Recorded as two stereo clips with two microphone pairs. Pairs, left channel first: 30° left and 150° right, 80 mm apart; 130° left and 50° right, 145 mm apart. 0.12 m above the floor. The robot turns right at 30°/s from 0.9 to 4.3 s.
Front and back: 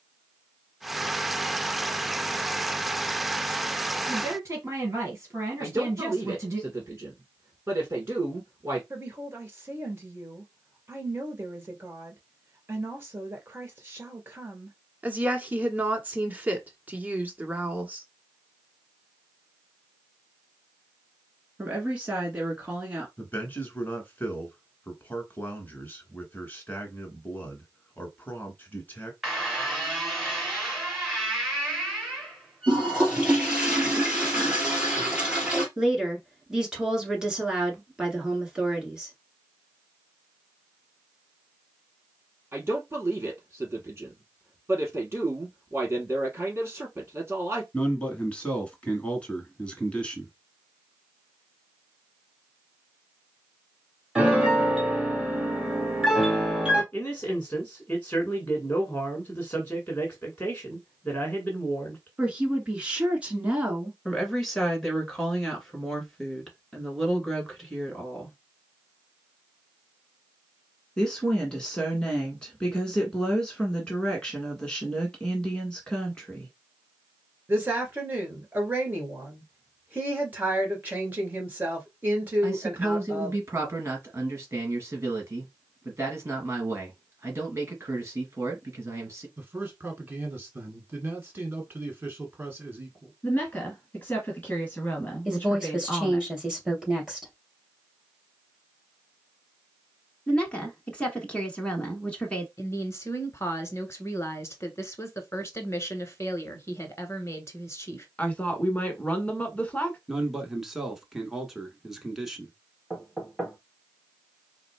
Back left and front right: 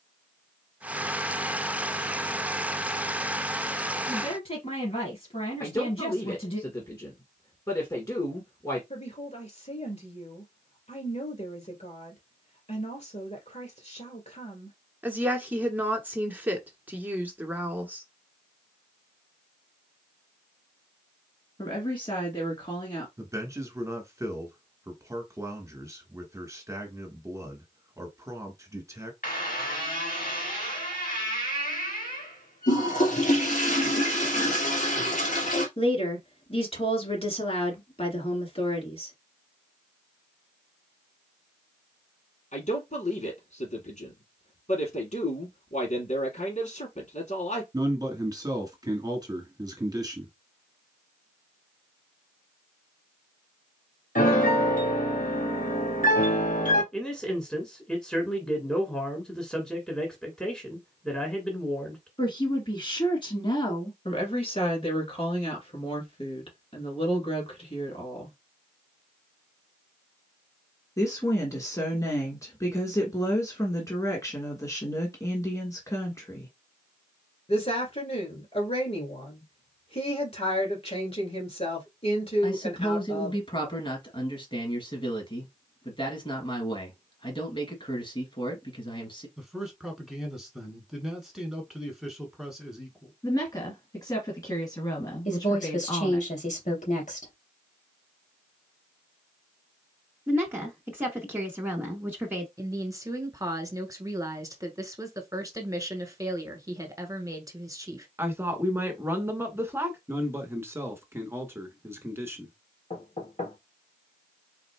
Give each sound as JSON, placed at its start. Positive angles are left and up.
{"t": 4.1, "sound": "a woman speaking", "azimuth_deg": 150, "distance_m": 2.5}
{"t": 5.6, "sound": "a man speaking", "azimuth_deg": 175, "distance_m": 1.4}
{"t": 8.9, "sound": "a woman speaking", "azimuth_deg": 155, "distance_m": 2.0}
{"t": 15.0, "sound": "a woman speaking", "azimuth_deg": -110, "distance_m": 1.1}
{"t": 21.6, "sound": "a woman speaking", "azimuth_deg": 155, "distance_m": 1.5}
{"t": 23.2, "sound": "a man speaking", "azimuth_deg": -10, "distance_m": 1.4}
{"t": 29.2, "sound": "a squeak", "azimuth_deg": 125, "distance_m": 3.0}
{"t": 32.7, "sound": "a toilet flushing", "azimuth_deg": 135, "distance_m": 2.0}
{"t": 35.8, "sound": "a woman speaking", "azimuth_deg": 135, "distance_m": 1.9}
{"t": 42.5, "sound": "a man speaking", "azimuth_deg": 155, "distance_m": 3.0}
{"t": 47.7, "sound": "a man speaking", "azimuth_deg": -30, "distance_m": 1.5}
{"t": 54.1, "sound": "a piano", "azimuth_deg": 130, "distance_m": 2.0}
{"t": 56.9, "sound": "a man speaking", "azimuth_deg": 50, "distance_m": 1.6}
{"t": 62.2, "sound": "a woman speaking", "azimuth_deg": 150, "distance_m": 1.7}
{"t": 64.0, "sound": "a woman speaking", "azimuth_deg": 115, "distance_m": 2.0}
{"t": 71.0, "sound": "a woman speaking", "azimuth_deg": 100, "distance_m": 1.5}
{"t": 77.5, "sound": "a woman speaking", "azimuth_deg": 155, "distance_m": 2.0}
{"t": 82.4, "sound": "a man speaking", "azimuth_deg": 165, "distance_m": 2.0}
{"t": 89.4, "sound": "a man speaking", "azimuth_deg": -135, "distance_m": 1.9}
{"t": 93.2, "sound": "a woman speaking", "azimuth_deg": 90, "distance_m": 1.9}
{"t": 95.2, "sound": "a woman speaking", "azimuth_deg": 130, "distance_m": 3.0}
{"t": 100.3, "sound": "a woman speaking", "azimuth_deg": -20, "distance_m": 1.0}
{"t": 102.6, "sound": "a woman speaking", "azimuth_deg": 0, "distance_m": 1.3}
{"t": 108.2, "sound": "a woman speaking", "azimuth_deg": -15, "distance_m": 1.2}
{"t": 110.1, "sound": "a man speaking", "azimuth_deg": -75, "distance_m": 1.1}
{"t": 112.9, "sound": "knocking", "azimuth_deg": 120, "distance_m": 2.5}